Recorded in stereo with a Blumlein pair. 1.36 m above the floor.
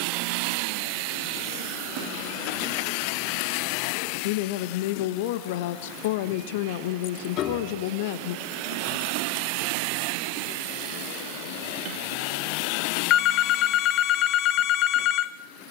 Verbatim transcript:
We may have a naval war, perhaps, or I may turn out one of those incorrigible men.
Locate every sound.
4.2 s a woman speaking: 50° left, 1.6 m
7.4 s a piano: 30° left, 6.5 m
13.1 s a phone ringing: 35° left, 1.0 m